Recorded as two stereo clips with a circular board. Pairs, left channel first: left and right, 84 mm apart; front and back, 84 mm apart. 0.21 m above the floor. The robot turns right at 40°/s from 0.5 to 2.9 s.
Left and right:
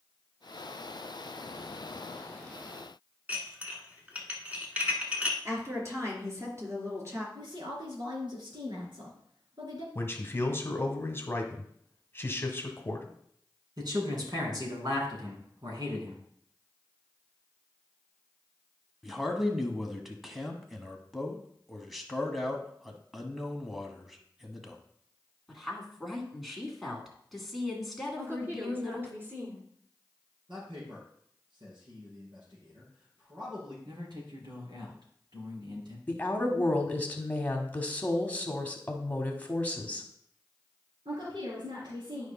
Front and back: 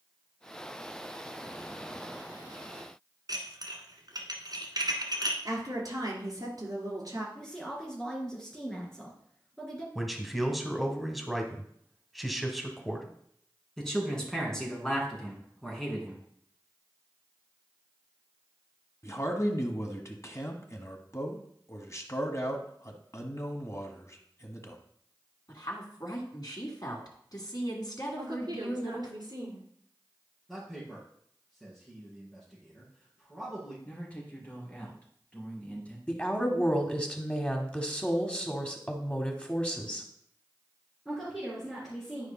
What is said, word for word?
After a time, he said to the little chap, "We see all these volumes of steam, Ansel. Well, they did." When she feels her ovaries ripen, she shifts her quarter. The children's parents either laughed at him or hated him. We hardly knew whether to camp in our boat or to start out on unknown waters in the dawn. But how frightened she felt to see instead of her dear little... to be seen. "That paper," says he to the investigator, "probably..." Never take your dog out during the intense... The outer world is to man the sole source of motive forces. Uncle Peter was not to be seen.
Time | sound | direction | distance
3.3 | dishes clattering | 160° right | 1.5 m
5.5 | a woman speaking | 140° right | 3 m
7.3 | a woman speaking | 80° right | 3 m
9.9 | a man speaking | 90° left | 1.2 m
13.8 | a man speaking | 80° right | 2.5 m
19.0 | a man speaking | straight ahead | 1.3 m
25.5 | a woman speaking | straight ahead | 2 m
28.1 | a woman speaking | 150° right | 3 m
30.5 | a man speaking | 95° right | 3.5 m
33.9 | a man speaking | 75° right | 3.5 m
36.1 | a woman speaking | 55° left | 1.2 m
41.0 | a woman speaking | 95° right | 3 m